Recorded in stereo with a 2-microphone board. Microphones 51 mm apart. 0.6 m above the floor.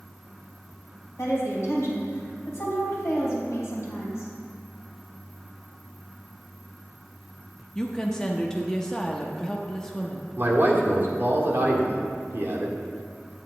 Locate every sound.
1.2 s a woman speaking: 60° left (ahead or behind), 3 m
7.8 s a woman speaking: 10° left (ahead or behind), 0.6 m
10.4 s a man speaking: 45° right (ahead or behind), 1.4 m